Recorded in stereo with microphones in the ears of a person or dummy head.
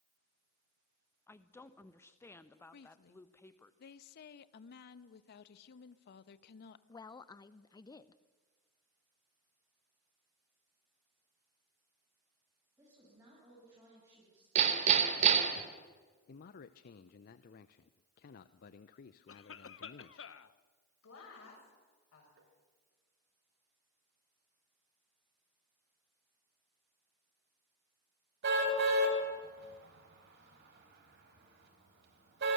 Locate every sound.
1.3 s a woman speaking: 10° left (ahead or behind), 1.0 m
2.7 s a woman speaking: 70° left (ahead or behind), 1.0 m
6.9 s a woman speaking: 15° left (ahead or behind), 0.7 m
12.8 s a woman speaking: 10° right (ahead or behind), 7.5 m
14.6 s hammering: 35° right (ahead or behind), 2 m
16.3 s a man speaking: 55° left (ahead or behind), 0.7 m
19.3 s a cough: 60° left (ahead or behind), 1.0 m
21.0 s a woman speaking: 75° left (ahead or behind), 7 m
22.4 s tapping: 70° right (ahead or behind), 3 m
28.4 s a car horn: 60° right (ahead or behind), 4 m